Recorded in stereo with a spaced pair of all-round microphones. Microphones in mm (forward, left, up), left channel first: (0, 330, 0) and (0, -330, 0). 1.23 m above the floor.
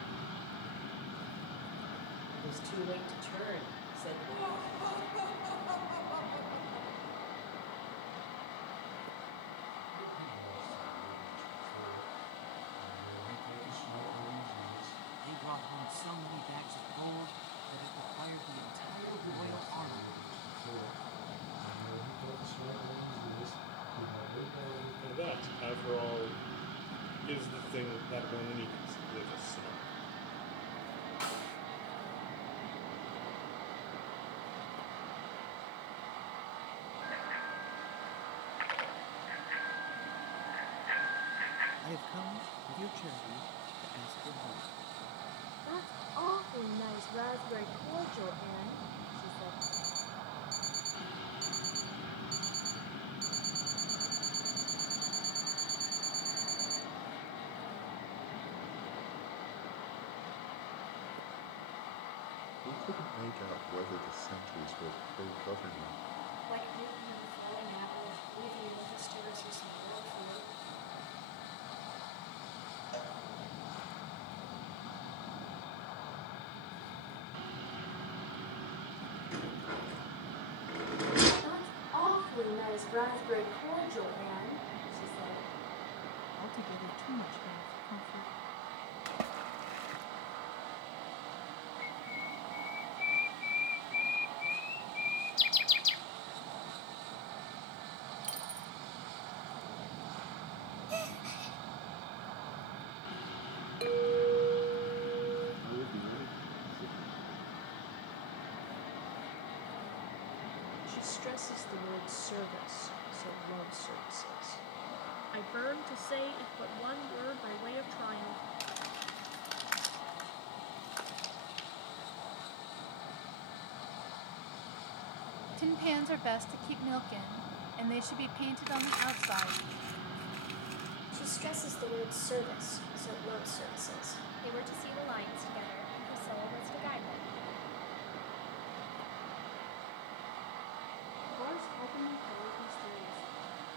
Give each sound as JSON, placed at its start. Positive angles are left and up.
{"t": 2.3, "sound": "a woman speaking", "side_deg": 85, "distance_m": 5.5}
{"t": 4.3, "sound": "laughter", "side_deg": 70, "distance_m": 2.0}
{"t": 9.9, "sound": "a man speaking", "side_deg": 30, "distance_m": 7.0}
{"t": 15.2, "sound": "a man speaking", "side_deg": -35, "distance_m": 0.9}
{"t": 19.0, "sound": "a man speaking", "side_deg": 55, "distance_m": 9.5}
{"t": 25.0, "sound": "a man speaking", "side_deg": 10, "distance_m": 3.5}
{"t": 31.2, "sound": "a snare drum", "side_deg": 40, "distance_m": 4.5}
{"t": 37.0, "sound": "a bicycle bell", "side_deg": 30, "distance_m": 7.5}
{"t": 41.8, "sound": "a man speaking", "side_deg": -15, "distance_m": 0.6}
{"t": 45.7, "sound": "a woman speaking", "side_deg": -60, "distance_m": 0.9}
{"t": 49.6, "sound": "an alarm clock", "side_deg": -50, "distance_m": 1.0}
{"t": 62.6, "sound": "a man speaking", "side_deg": 25, "distance_m": 2.0}
{"t": 66.5, "sound": "a woman speaking", "side_deg": 30, "distance_m": 3.5}
{"t": 72.9, "sound": "a cowbell", "side_deg": -30, "distance_m": 3.0}
{"t": 79.3, "sound": "a rattle", "side_deg": -20, "distance_m": 5.5}
{"t": 81.4, "sound": "a woman speaking", "side_deg": 40, "distance_m": 9.0}
{"t": 86.4, "sound": "a woman speaking", "side_deg": 30, "distance_m": 1.4}
{"t": 89.0, "sound": "a splash", "side_deg": -55, "distance_m": 0.8}
{"t": 91.8, "sound": "a bird", "side_deg": 45, "distance_m": 0.5}
{"t": 98.2, "sound": "a dropped coin", "side_deg": -10, "distance_m": 1.3}
{"t": 100.9, "sound": "a gasp", "side_deg": -60, "distance_m": 1.9}
{"t": 103.8, "sound": "a clink", "side_deg": -15, "distance_m": 0.7}
{"t": 105.6, "sound": "a man speaking", "side_deg": -25, "distance_m": 1.2}
{"t": 110.9, "sound": "a woman speaking", "side_deg": 65, "distance_m": 0.9}
{"t": 115.3, "sound": "a woman speaking", "side_deg": 20, "distance_m": 1.2}
{"t": 118.6, "sound": "crumpling", "side_deg": 35, "distance_m": 2.5}
{"t": 125.6, "sound": "a woman speaking", "side_deg": -45, "distance_m": 0.8}
{"t": 128.7, "sound": "crumpling", "side_deg": -25, "distance_m": 1.0}
{"t": 131.1, "sound": "a woman speaking", "side_deg": 70, "distance_m": 5.0}
{"t": 134.4, "sound": "a woman speaking", "side_deg": 50, "distance_m": 1.6}
{"t": 141.4, "sound": "a woman speaking", "side_deg": 35, "distance_m": 2.5}